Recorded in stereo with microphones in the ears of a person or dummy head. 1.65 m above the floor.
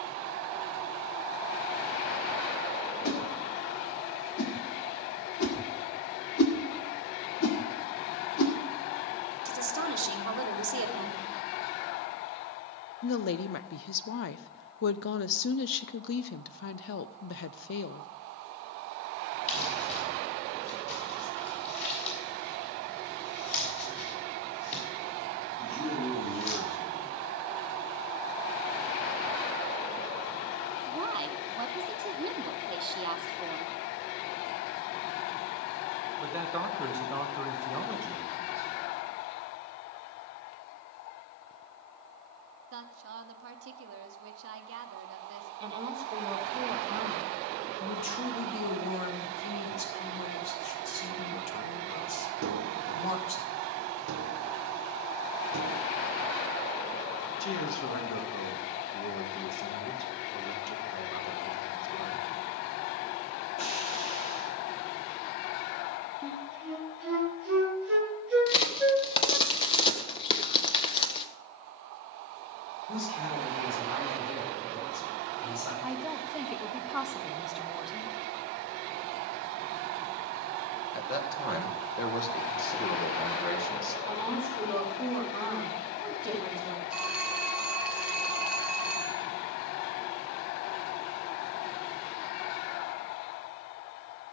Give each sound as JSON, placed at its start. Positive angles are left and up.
{"t": 3.0, "sound": "a whoosh", "side_deg": 60, "distance_m": 1.9}
{"t": 9.4, "sound": "a woman speaking", "side_deg": -70, "distance_m": 1.5}
{"t": 13.0, "sound": "a woman speaking", "side_deg": 65, "distance_m": 0.6}
{"t": 19.5, "sound": "crumpling", "side_deg": 40, "distance_m": 6.0}
{"t": 25.6, "sound": "a man speaking", "side_deg": 50, "distance_m": 7.0}
{"t": 30.9, "sound": "a woman speaking", "side_deg": -30, "distance_m": 1.0}
{"t": 36.2, "sound": "a man speaking", "side_deg": -10, "distance_m": 1.8}
{"t": 42.7, "sound": "a woman speaking", "side_deg": -80, "distance_m": 1.1}
{"t": 45.6, "sound": "a woman speaking", "side_deg": -25, "distance_m": 1.4}
{"t": 47.8, "sound": "a man speaking", "side_deg": 45, "distance_m": 2.5}
{"t": 52.4, "sound": "tapping", "side_deg": -70, "distance_m": 0.6}
{"t": 57.4, "sound": "a man speaking", "side_deg": 80, "distance_m": 2.0}
{"t": 63.6, "sound": "an explosion", "side_deg": 45, "distance_m": 1.5}
{"t": 66.2, "sound": "a flute", "side_deg": 0, "distance_m": 4.0}
{"t": 68.5, "sound": "a crack", "side_deg": 30, "distance_m": 0.9}
{"t": 72.9, "sound": "a man speaking", "side_deg": 55, "distance_m": 6.5}
{"t": 75.8, "sound": "a woman speaking", "side_deg": 0, "distance_m": 0.9}
{"t": 80.9, "sound": "a man speaking", "side_deg": 50, "distance_m": 1.9}
{"t": 84.0, "sound": "a woman speaking", "side_deg": 25, "distance_m": 4.0}
{"t": 86.9, "sound": "a phone ringing", "side_deg": 0, "distance_m": 0.9}